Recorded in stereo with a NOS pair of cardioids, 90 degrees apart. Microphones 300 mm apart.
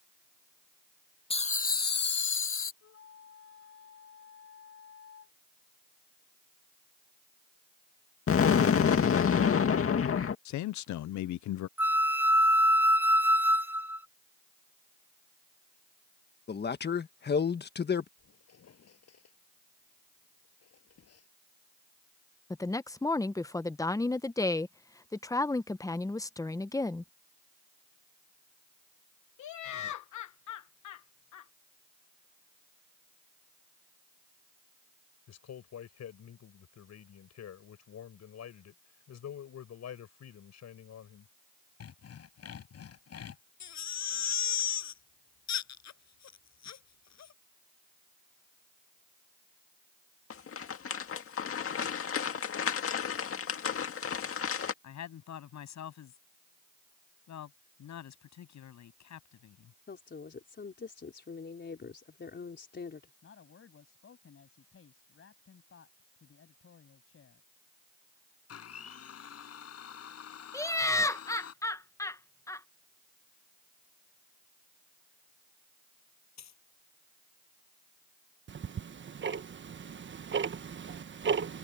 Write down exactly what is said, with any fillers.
Sandstone may be converted. The latter held to their... But the next morning, before the dawning of the day, the traveling companion was stirring again. His cold white head mingled with their radiant hair, which warmed and lighted it, as though it were the light of freedom shining on him. I hadn't thought of myself as, well, not as particularly captivating. Helston was at some distance from any neighbors of their own standard. Not a word was spoken as he paced, wrapped in thought, to the editorial chair.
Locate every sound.
1.3 s laughter: 20° left; by 2.7 s 45° left
2.8 s a flute: 50° left
8.3 s an explosion: 45° left
10.4 s a man speaking: 70° left
11.8 s a flute: 5° right
16.5 s a man speaking: 35° left
18.2 s a squeak: 55° left
22.5 s a woman speaking: 10° left
29.4 s laughter: 70° left
35.3 s a man speaking: 60° left
41.8 s sawing: 55° left
43.6 s a baby crying: 60° left
50.3 s a rattle: 50° left
54.8 s a woman speaking: 65° left
59.9 s a woman speaking: 35° left
63.2 s a man speaking: 45° left
68.5 s a blender: 55° left
70.5 s laughter: 10° left
76.4 s a dropped coin: 60° left
78.5 s ticking: 40° right